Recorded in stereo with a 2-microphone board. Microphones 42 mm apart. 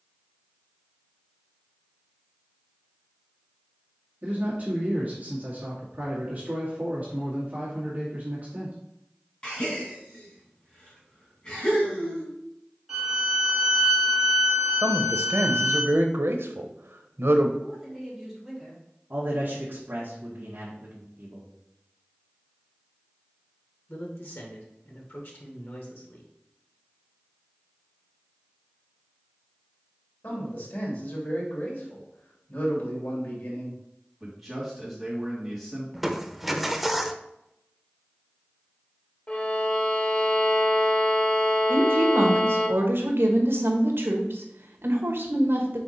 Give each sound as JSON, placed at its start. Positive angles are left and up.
{"t": 4.2, "sound": "a man speaking", "side_deg": -40, "distance_m": 1.9}
{"t": 9.4, "sound": "a gasp", "side_deg": 30, "distance_m": 2.5}
{"t": 12.9, "sound": "a violin", "side_deg": -5, "distance_m": 3.0}
{"t": 14.8, "sound": "a man speaking", "side_deg": -80, "distance_m": 0.9}
{"t": 17.6, "sound": "a man speaking", "side_deg": -5, "distance_m": 3.5}
{"t": 19.1, "sound": "a man speaking", "side_deg": -45, "distance_m": 1.6}
{"t": 23.9, "sound": "a man speaking", "side_deg": 65, "distance_m": 1.6}
{"t": 30.2, "sound": "a man speaking", "side_deg": 70, "distance_m": 2.5}
{"t": 34.2, "sound": "a man speaking", "side_deg": 5, "distance_m": 3.0}
{"t": 35.9, "sound": "crushing", "side_deg": 0, "distance_m": 0.6}
{"t": 39.3, "sound": "a violin", "side_deg": 30, "distance_m": 0.8}
{"t": 41.7, "sound": "a woman speaking", "side_deg": -70, "distance_m": 1.4}